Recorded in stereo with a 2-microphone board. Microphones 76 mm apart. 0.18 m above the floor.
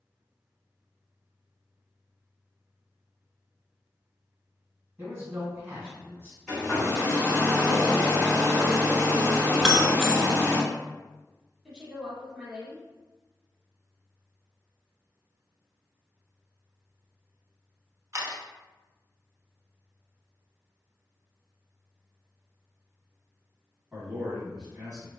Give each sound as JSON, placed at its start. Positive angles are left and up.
{"t": 5.0, "sound": "a man speaking", "side_deg": -30, "distance_m": 1.8}
{"t": 6.5, "sound": "a hair dryer", "side_deg": 5, "distance_m": 1.9}
{"t": 9.6, "sound": "breaking glass", "side_deg": -5, "distance_m": 0.6}
{"t": 11.7, "sound": "a woman speaking", "side_deg": -10, "distance_m": 1.1}
{"t": 18.1, "sound": "a camera shutter", "side_deg": -40, "distance_m": 0.6}
{"t": 23.9, "sound": "a man speaking", "side_deg": -10, "distance_m": 1.1}